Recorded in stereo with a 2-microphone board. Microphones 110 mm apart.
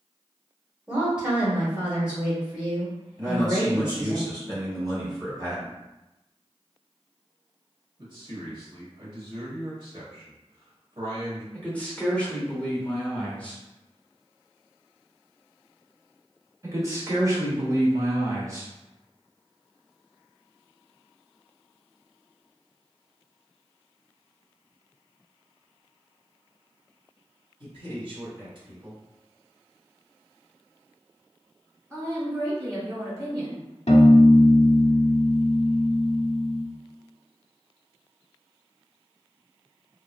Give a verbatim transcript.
Long time my father has waited for you, And I and don't see great much this is, use of spending the money for a patent. But seriously, I deserve your exception, for I am the... I could scarcely believe my eyes. I could scarcely believe my eyes. He pitied short-necked people. I am greatly of your opinion.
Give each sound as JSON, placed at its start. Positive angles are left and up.
{"t": 0.9, "sound": "a woman speaking", "side_deg": -10, "distance_m": 1.0}
{"t": 3.2, "sound": "a man speaking", "side_deg": -35, "distance_m": 1.5}
{"t": 8.0, "sound": "a man speaking", "side_deg": -50, "distance_m": 1.2}
{"t": 11.5, "sound": "a man speaking", "side_deg": 15, "distance_m": 0.8}
{"t": 16.6, "sound": "a man speaking", "side_deg": -30, "distance_m": 0.9}
{"t": 27.6, "sound": "a man speaking", "side_deg": -55, "distance_m": 1.9}
{"t": 31.9, "sound": "a woman speaking", "side_deg": -30, "distance_m": 1.8}
{"t": 33.9, "sound": "a piano", "side_deg": 80, "distance_m": 0.5}